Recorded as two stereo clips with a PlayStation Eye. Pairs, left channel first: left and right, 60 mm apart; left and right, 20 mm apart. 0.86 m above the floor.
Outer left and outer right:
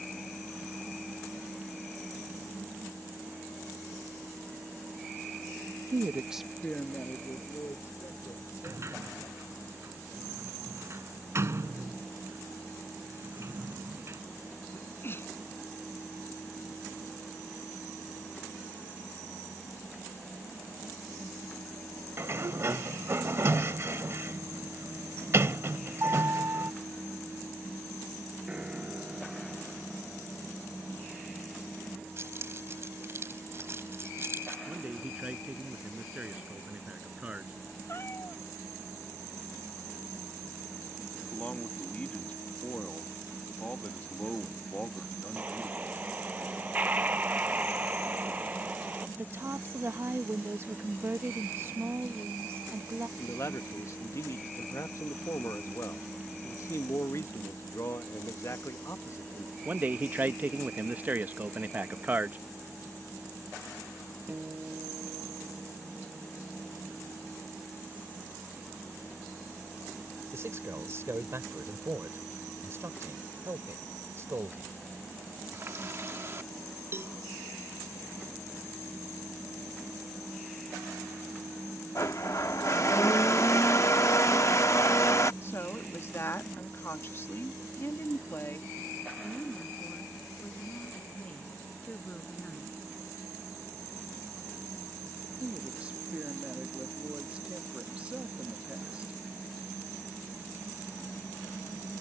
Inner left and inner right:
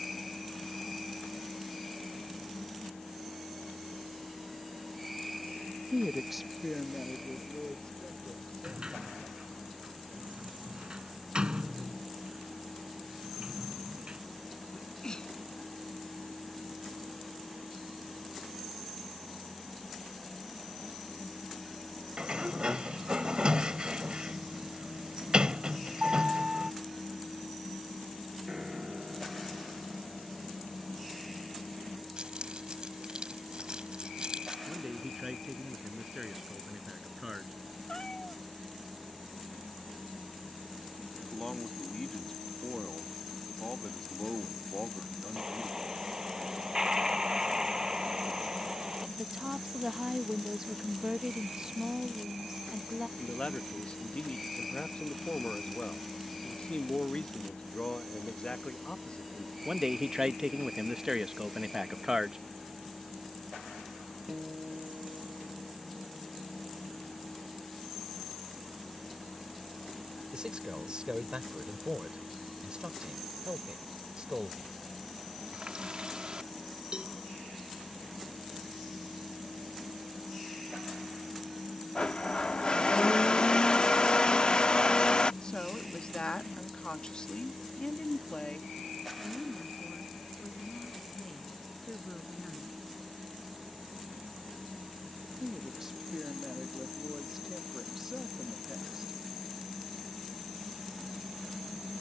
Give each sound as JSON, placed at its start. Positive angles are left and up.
{"t": 5.9, "sound": "a woman speaking", "side_deg": -55}
{"t": 8.6, "sound": "a sliding door", "side_deg": -45}
{"t": 14.7, "sound": "a sneeze", "side_deg": 40}
{"t": 22.2, "sound": "a sliding door", "side_deg": -45}
{"t": 28.5, "sound": "a piano", "side_deg": -10}
{"t": 32.2, "sound": "keys jangling", "side_deg": -45}
{"t": 34.7, "sound": "a man speaking", "side_deg": -20}
{"t": 37.9, "sound": "a cat meowing", "side_deg": 45}
{"t": 41.2, "sound": "a man speaking", "side_deg": 25}
{"t": 45.4, "sound": "an explosion", "side_deg": -25}
{"t": 49.2, "sound": "a woman speaking", "side_deg": -40}
{"t": 53.2, "sound": "a man speaking", "side_deg": 55}
{"t": 59.6, "sound": "a man speaking", "side_deg": -25}
{"t": 64.3, "sound": "a guitar", "side_deg": -25}
{"t": 70.3, "sound": "a man speaking", "side_deg": -45}
{"t": 75.5, "sound": "a running tap", "side_deg": -40}
{"t": 76.9, "sound": "a cowbell", "side_deg": -40}
{"t": 82.0, "sound": "a blender", "side_deg": 55}
{"t": 85.4, "sound": "a woman speaking", "side_deg": 45}
{"t": 89.2, "sound": "a woman speaking", "side_deg": 25}
{"t": 95.4, "sound": "a woman speaking", "side_deg": -20}